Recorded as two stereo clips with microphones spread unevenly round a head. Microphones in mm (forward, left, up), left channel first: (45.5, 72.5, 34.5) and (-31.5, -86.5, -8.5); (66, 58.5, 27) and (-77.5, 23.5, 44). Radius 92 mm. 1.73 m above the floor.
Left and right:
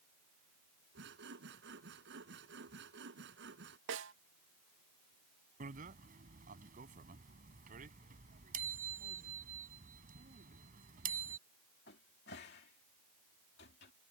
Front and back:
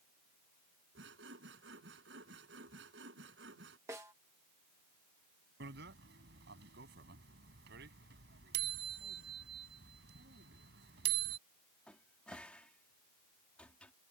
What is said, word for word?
You want to do it? I'll go for it, man. Ready?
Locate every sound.
0.9 s sawing: 145° right
3.9 s a snare drum: 95° right
5.6 s a bicycle bell: 165° right
11.9 s a cupboard door: 100° left